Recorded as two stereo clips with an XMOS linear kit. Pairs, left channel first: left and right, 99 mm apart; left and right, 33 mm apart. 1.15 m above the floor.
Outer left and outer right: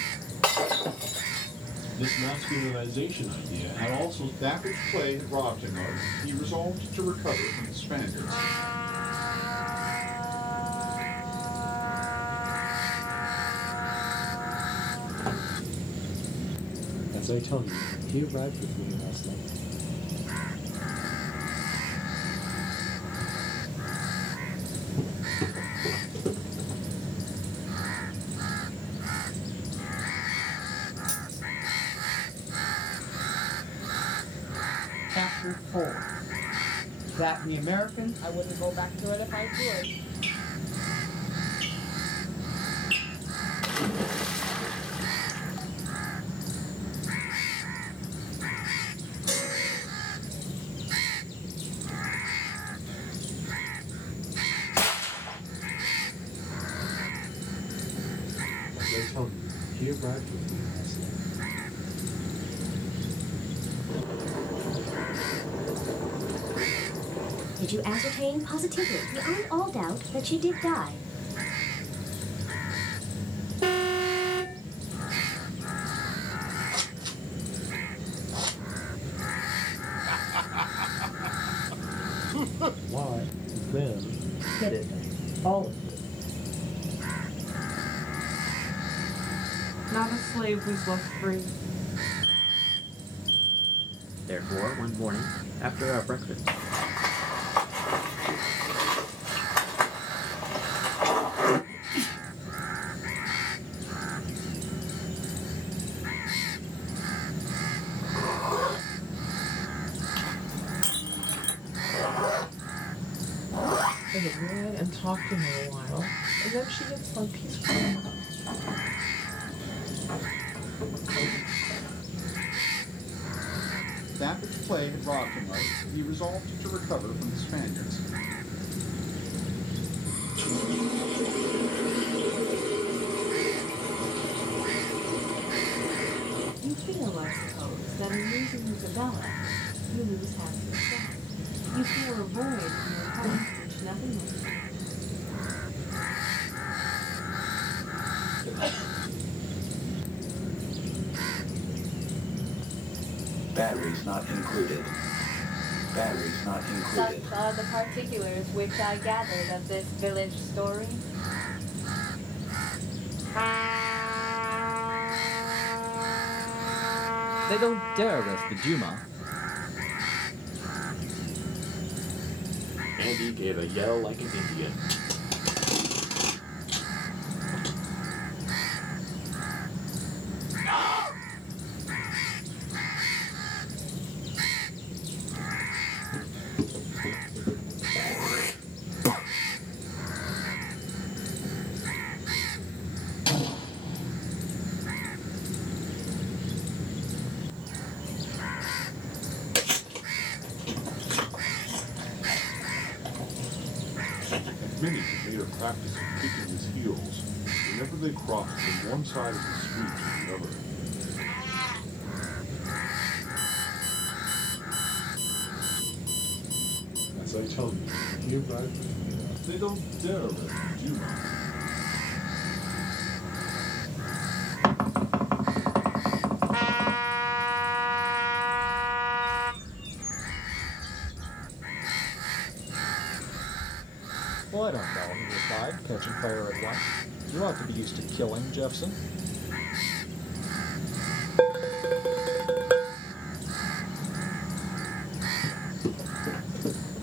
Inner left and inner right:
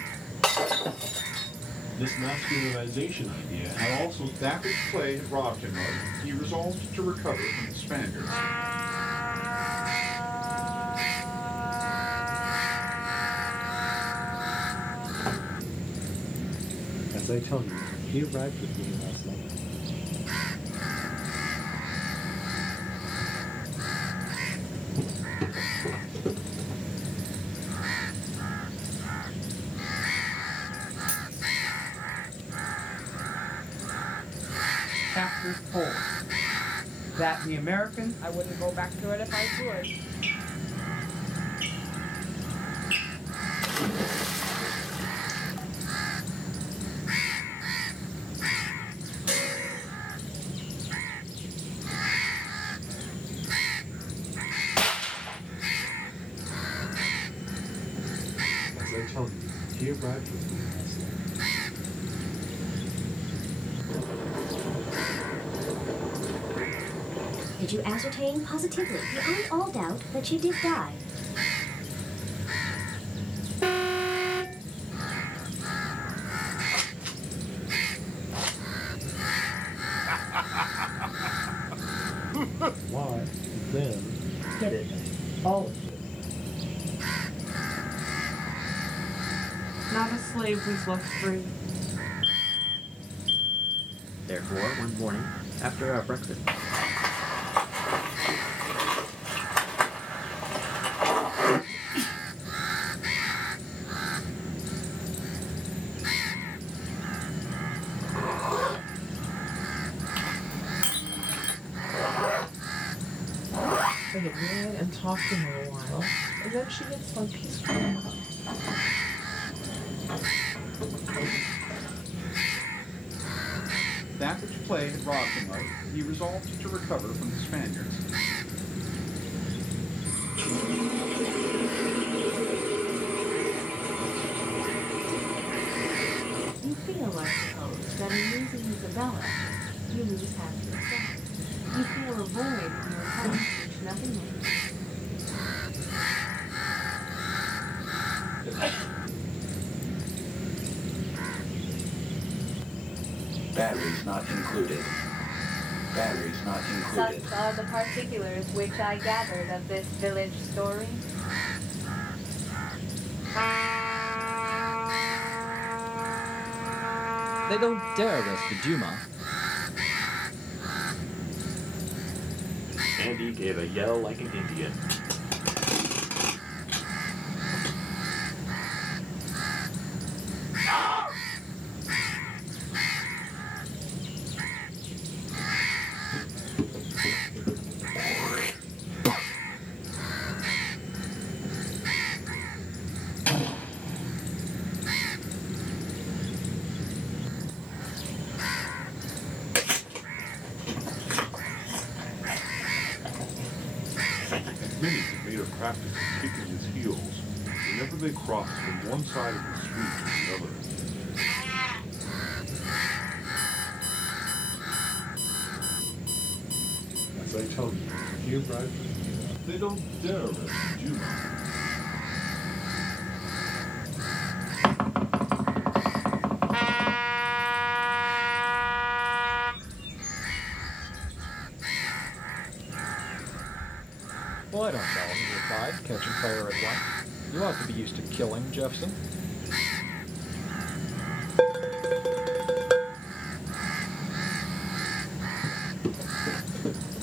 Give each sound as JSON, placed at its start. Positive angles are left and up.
{"t": 0.4, "sound": "breaking glass", "side_deg": 10, "distance_m": 1.9}
{"t": 2.0, "sound": "a man speaking", "side_deg": -70, "distance_m": 3.0}
{"t": 4.4, "sound": "a man speaking", "side_deg": -75, "distance_m": 2.5}
{"t": 8.3, "sound": "a trumpet", "side_deg": 55, "distance_m": 1.7}
{"t": 15.2, "sound": "a drawer", "side_deg": -45, "distance_m": 1.4}
{"t": 17.1, "sound": "a man speaking", "side_deg": 65, "distance_m": 0.9}
{"t": 23.2, "sound": "a thud", "side_deg": -15, "distance_m": 0.8}
{"t": 25.0, "sound": "footsteps", "side_deg": -30, "distance_m": 2.5}
{"t": 31.1, "sound": "a dropped coin", "side_deg": -40, "distance_m": 1.3}
{"t": 35.1, "sound": "a man speaking", "side_deg": 65, "distance_m": 1.0}
{"t": 38.2, "sound": "a woman speaking", "side_deg": 55, "distance_m": 0.5}
{"t": 39.8, "sound": "a squeak", "side_deg": -80, "distance_m": 1.0}
{"t": 43.6, "sound": "a splash", "side_deg": 5, "distance_m": 0.7}
{"t": 49.3, "sound": "a chime", "side_deg": -40, "distance_m": 1.6}
{"t": 54.8, "sound": "a gunshot", "side_deg": 25, "distance_m": 0.8}
{"t": 58.8, "sound": "a man speaking", "side_deg": -60, "distance_m": 3.0}
{"t": 63.9, "sound": "boiling", "side_deg": 25, "distance_m": 2.0}
{"t": 67.6, "sound": "a woman speaking", "side_deg": 0, "distance_m": 1.5}
{"t": 73.6, "sound": "an alarm", "side_deg": -60, "distance_m": 2.5}
{"t": 76.7, "sound": "scissors", "side_deg": -50, "distance_m": 1.0}
{"t": 80.1, "sound": "laughter", "side_deg": -70, "distance_m": 0.6}
{"t": 82.9, "sound": "a man speaking", "side_deg": -15, "distance_m": 0.6}
{"t": 84.6, "sound": "a woman speaking", "side_deg": 5, "distance_m": 1.3}
{"t": 89.9, "sound": "a woman speaking", "side_deg": 10, "distance_m": 1.8}
{"t": 92.2, "sound": "a fire alarm", "side_deg": -40, "distance_m": 1.6}
{"t": 94.3, "sound": "a man speaking", "side_deg": -15, "distance_m": 0.7}
{"t": 96.5, "sound": "a zipper", "side_deg": 15, "distance_m": 2.5}
{"t": 101.7, "sound": "a sneeze", "side_deg": -10, "distance_m": 2.5}
{"t": 108.0, "sound": "a zipper", "side_deg": 15, "distance_m": 3.0}
{"t": 110.2, "sound": "a clink", "side_deg": -60, "distance_m": 2.0}
{"t": 111.6, "sound": "a zipper", "side_deg": 45, "distance_m": 1.1}
{"t": 114.1, "sound": "a woman speaking", "side_deg": -5, "distance_m": 0.8}
{"t": 117.7, "sound": "a sliding door", "side_deg": 25, "distance_m": 1.4}
{"t": 124.2, "sound": "a man speaking", "side_deg": 45, "distance_m": 1.0}
{"t": 130.1, "sound": "a running tap", "side_deg": -55, "distance_m": 1.6}
{"t": 136.6, "sound": "a woman speaking", "side_deg": -75, "distance_m": 1.8}
{"t": 143.2, "sound": "a whoosh", "side_deg": 45, "distance_m": 1.2}
{"t": 148.4, "sound": "a sneeze", "side_deg": -60, "distance_m": 2.0}
{"t": 153.6, "sound": "breathing", "side_deg": 15, "distance_m": 2.5}
{"t": 156.9, "sound": "a woman speaking", "side_deg": -65, "distance_m": 3.0}
{"t": 163.3, "sound": "a trumpet", "side_deg": 5, "distance_m": 1.8}
{"t": 167.5, "sound": "a man speaking", "side_deg": 15, "distance_m": 0.5}
{"t": 173.0, "sound": "a man speaking", "side_deg": -55, "distance_m": 1.2}
{"t": 174.9, "sound": "tape being pulled", "side_deg": 80, "distance_m": 1.3}
{"t": 180.7, "sound": "a scream", "side_deg": -75, "distance_m": 2.0}
{"t": 186.1, "sound": "footsteps", "side_deg": -15, "distance_m": 1.7}
{"t": 187.9, "sound": "throat clearing", "side_deg": 25, "distance_m": 0.6}
{"t": 193.3, "sound": "an explosion", "side_deg": 60, "distance_m": 1.0}
{"t": 199.6, "sound": "chewing", "side_deg": -70, "distance_m": 2.5}
{"t": 204.6, "sound": "a man speaking", "side_deg": -55, "distance_m": 0.8}
{"t": 211.3, "sound": "a cat meowing", "side_deg": 35, "distance_m": 1.3}
{"t": 213.4, "sound": "an alarm clock", "side_deg": -40, "distance_m": 1.7}
{"t": 217.2, "sound": "a man speaking", "side_deg": 75, "distance_m": 1.4}
{"t": 219.5, "sound": "a man speaking", "side_deg": -45, "distance_m": 1.6}
{"t": 224.6, "sound": "knocking", "side_deg": -30, "distance_m": 0.6}
{"t": 226.5, "sound": "a trumpet", "side_deg": -30, "distance_m": 0.8}
{"t": 228.5, "sound": "a bird", "side_deg": -80, "distance_m": 2.0}
{"t": 234.5, "sound": "a man speaking", "side_deg": 45, "distance_m": 0.5}
{"t": 241.4, "sound": "dishes clattering", "side_deg": -20, "distance_m": 0.6}
{"t": 245.4, "sound": "footsteps", "side_deg": 35, "distance_m": 1.4}